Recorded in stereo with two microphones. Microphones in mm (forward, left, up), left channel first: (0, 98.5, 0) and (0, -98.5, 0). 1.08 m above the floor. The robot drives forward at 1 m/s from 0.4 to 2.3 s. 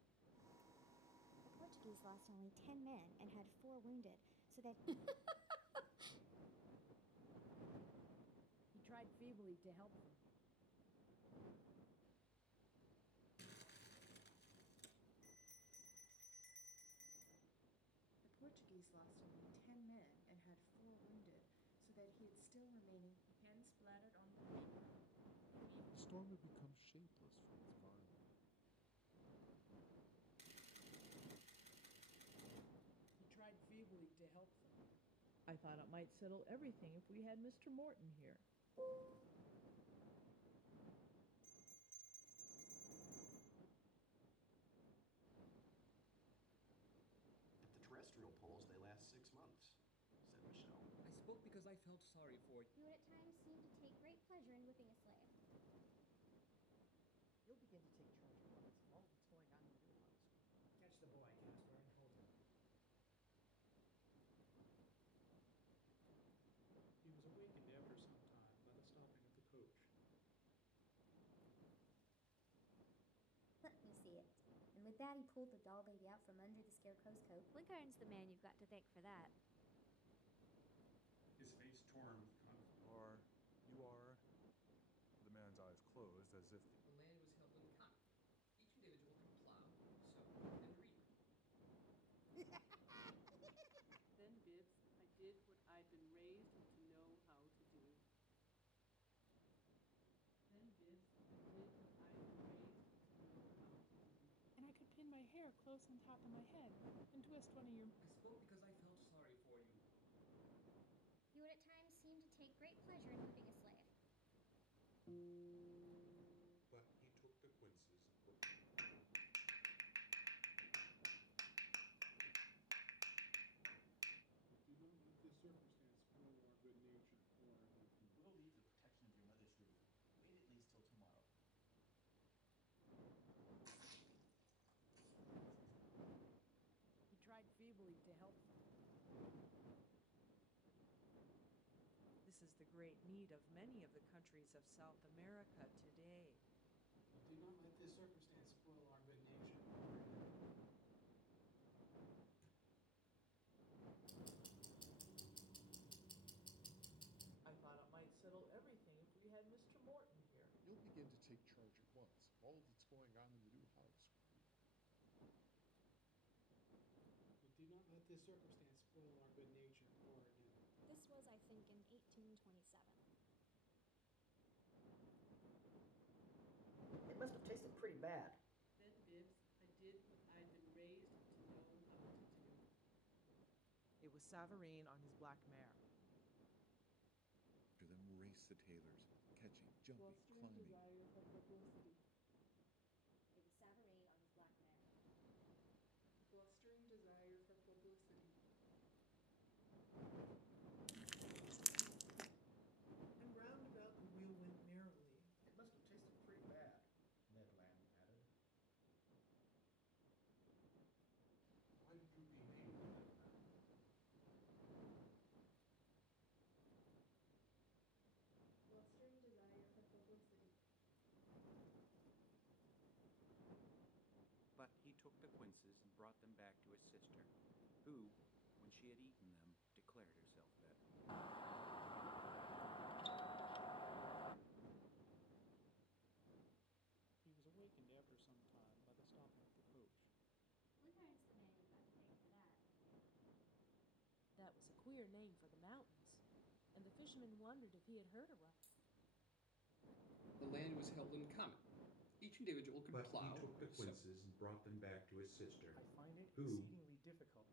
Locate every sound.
1.4 s a woman speaking: 15° right (ahead or behind), 1.4 m; by 4.8 s 35° right (ahead or behind), 0.7 m
4.9 s a giggle: 20° right (ahead or behind), 0.8 m
8.7 s a woman speaking: 10° right (ahead or behind), 0.6 m
13.4 s crumpling: 60° left (ahead or behind), 2.5 m
15.2 s a bell: 75° left (ahead or behind), 7.5 m
18.2 s a woman speaking: 70° left (ahead or behind), 2.5 m
23.3 s a woman speaking: 75° right (ahead or behind), 2 m
25.9 s a man speaking: 30° left (ahead or behind), 0.7 m
30.4 s a camera shutter: 35° right (ahead or behind), 6 m
33.2 s a woman speaking: 45° left (ahead or behind), 2 m
35.5 s a woman speaking: 50° right (ahead or behind), 0.5 m
38.8 s a piano: 20° right (ahead or behind), 1.4 m
41.4 s a bell: 25° left (ahead or behind), 9 m
47.6 s a man speaking: 5° left (ahead or behind), 4 m
51.0 s a man speaking: 60° left (ahead or behind), 1.2 m
52.8 s a woman speaking: 40° right (ahead or behind), 1.1 m
57.5 s a man speaking: 5° right (ahead or behind), 1.3 m
60.8 s a man speaking: 75° left (ahead or behind), 3.5 m
67.0 s a man speaking: 75° left (ahead or behind), 3.5 m
73.6 s a woman speaking: 15° left (ahead or behind), 2 m
77.5 s a woman speaking: 5° left (ahead or behind), 0.6 m
81.4 s a man speaking: 60° left (ahead or behind), 6 m
82.8 s a man speaking: 15° left (ahead or behind), 0.8 m
86.9 s a man speaking: 75° left (ahead or behind), 6.5 m
92.3 s laughter: 15° right (ahead or behind), 0.9 m
94.2 s a woman speaking: 10° right (ahead or behind), 2 m
100.5 s a woman speaking: 15° left (ahead or behind), 8 m
104.6 s a woman speaking: 30° left (ahead or behind), 0.8 m
108.0 s a man speaking: 80° left, 7 m
111.3 s a woman speaking: 50° right (ahead or behind), 1.2 m
115.1 s a guitar: 25° left (ahead or behind), 2.5 m
116.7 s a man speaking: 60° left (ahead or behind), 4 m
118.4 s a clap: 20° right (ahead or behind), 0.6 m
124.5 s a man speaking: 85° right, 1.6 m
128.0 s a man speaking: 20° left (ahead or behind), 8.5 m
133.7 s a splash: 20° right (ahead or behind), 5.5 m
137.1 s a woman speaking: 10° right (ahead or behind), 0.7 m
142.3 s a woman speaking: centre (ahead or behind), 1.5 m
147.1 s a man speaking: 20° left (ahead or behind), 9.5 m
152.4 s a thud: 50° left (ahead or behind), 7.5 m
154.1 s ticking: 25° left (ahead or behind), 3 m
157.4 s a woman speaking: 25° right (ahead or behind), 4.5 m
160.6 s a man speaking: 50° right (ahead or behind), 1.2 m
167.4 s a man speaking: 40° left (ahead or behind), 2.5 m
170.9 s a woman speaking: 25° right (ahead or behind), 1.2 m
177.1 s a man speaking: 10° right (ahead or behind), 4.5 m
178.8 s a woman speaking: 45° right (ahead or behind), 4.5 m
184.0 s a woman speaking: centre (ahead or behind), 0.6 m
187.8 s a man speaking: 55° right (ahead or behind), 0.7 m
190.0 s a woman speaking: 35° left (ahead or behind), 2.5 m
193.3 s a woman speaking: 35° left (ahead or behind), 2 m
196.3 s a woman speaking: 75° left (ahead or behind), 5 m
200.9 s crushing: centre (ahead or behind), 0.9 m
203.2 s a woman speaking: 50° left (ahead or behind), 4 m
205.5 s a man speaking: 70° left (ahead or behind), 6.5 m
211.8 s a man speaking: 20° left (ahead or behind), 9.5 m
218.7 s a woman speaking: 85° left, 4 m
224.6 s a man speaking: 10° left (ahead or behind), 1.1 m
231.1 s a doorbell: 25° left (ahead or behind), 0.7 m
237.2 s a man speaking: 30° left (ahead or behind), 1.1 m
240.8 s a woman speaking: 25° left (ahead or behind), 9 m
244.4 s a woman speaking: 20° left (ahead or behind), 1.1 m
248.6 s a dropped coin: 30° right (ahead or behind), 4.5 m
250.4 s a man speaking: 50° left (ahead or behind), 2.5 m
252.9 s a man speaking: 75° left (ahead or behind), 3.5 m
255.7 s a man speaking: 20° left (ahead or behind), 1.9 m